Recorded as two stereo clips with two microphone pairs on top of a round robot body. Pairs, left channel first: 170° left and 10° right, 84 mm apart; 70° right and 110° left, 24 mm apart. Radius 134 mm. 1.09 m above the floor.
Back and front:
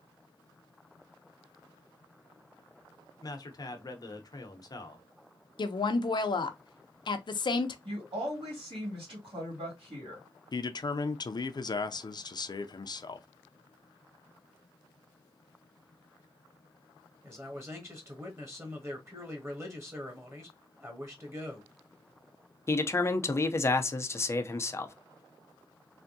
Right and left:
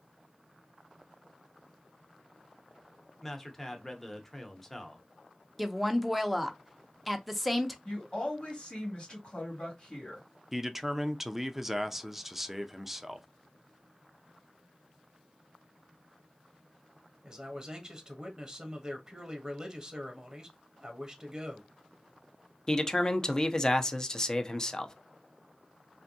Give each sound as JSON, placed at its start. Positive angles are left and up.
{"t": 3.2, "sound": "a man speaking", "azimuth_deg": -150, "distance_m": 0.9}
{"t": 5.6, "sound": "a woman speaking", "azimuth_deg": -160, "distance_m": 0.6}
{"t": 7.8, "sound": "a woman speaking", "azimuth_deg": -15, "distance_m": 2.5}
{"t": 10.5, "sound": "a man speaking", "azimuth_deg": -170, "distance_m": 0.5}
{"t": 17.2, "sound": "a man speaking", "azimuth_deg": 50, "distance_m": 1.1}
{"t": 22.7, "sound": "a man speaking", "azimuth_deg": -135, "distance_m": 0.6}